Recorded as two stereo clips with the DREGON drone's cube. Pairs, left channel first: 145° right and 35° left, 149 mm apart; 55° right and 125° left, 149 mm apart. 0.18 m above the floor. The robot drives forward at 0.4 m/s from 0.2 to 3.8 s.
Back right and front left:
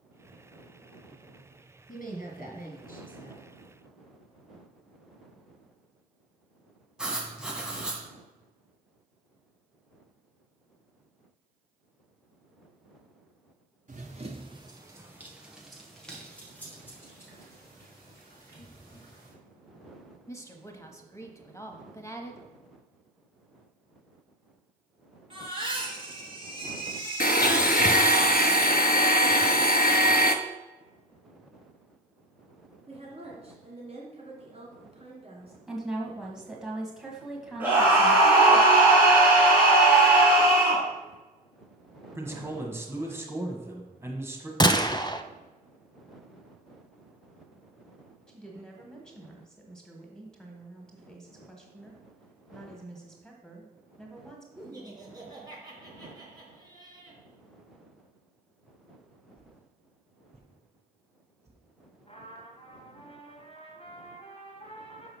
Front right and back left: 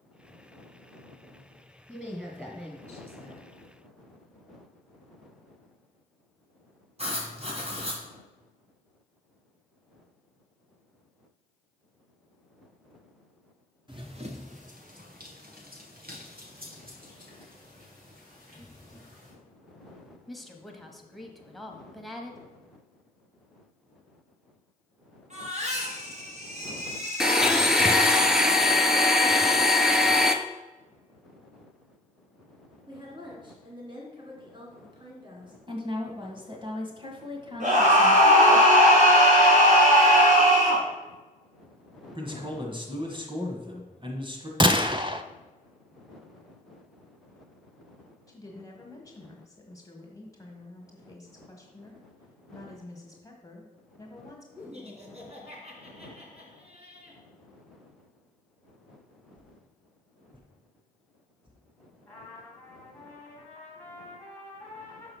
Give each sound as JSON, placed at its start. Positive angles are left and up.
{"t": 1.9, "sound": "a woman speaking", "azimuth_deg": -155, "distance_m": 2.5}
{"t": 7.0, "sound": "writing", "azimuth_deg": 115, "distance_m": 1.9}
{"t": 13.9, "sound": "running footsteps", "azimuth_deg": 65, "distance_m": 1.5}
{"t": 20.3, "sound": "a woman speaking", "azimuth_deg": -145, "distance_m": 1.0}
{"t": 25.3, "sound": "a baby crying", "azimuth_deg": 85, "distance_m": 1.9}
{"t": 27.2, "sound": "a blender", "azimuth_deg": -150, "distance_m": 0.6}
{"t": 32.9, "sound": "a woman speaking", "azimuth_deg": 75, "distance_m": 2.0}
{"t": 35.7, "sound": "a woman speaking", "azimuth_deg": 115, "distance_m": 1.7}
{"t": 37.6, "sound": "a scream", "azimuth_deg": 110, "distance_m": 3.0}
{"t": 42.1, "sound": "a man speaking", "azimuth_deg": 95, "distance_m": 1.5}
{"t": 44.6, "sound": "a gunshot", "azimuth_deg": 165, "distance_m": 0.5}
{"t": 48.3, "sound": "a woman speaking", "azimuth_deg": -65, "distance_m": 1.5}
{"t": 54.6, "sound": "laughter", "azimuth_deg": 90, "distance_m": 2.5}
{"t": 59.4, "sound": "a whoosh", "azimuth_deg": 70, "distance_m": 1.3}
{"t": 62.1, "sound": "a trumpet", "azimuth_deg": -130, "distance_m": 1.8}